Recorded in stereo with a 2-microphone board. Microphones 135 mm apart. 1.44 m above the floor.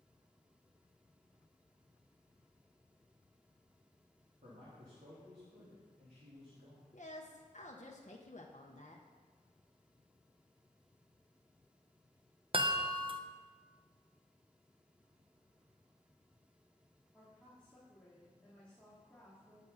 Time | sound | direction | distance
4.4 | a man speaking | 85° right | 4 m
6.9 | a woman speaking | 65° left (ahead or behind) | 1.1 m
12.5 | a chime | 40° right (ahead or behind) | 0.9 m
17.1 | a woman speaking | 10° left (ahead or behind) | 3 m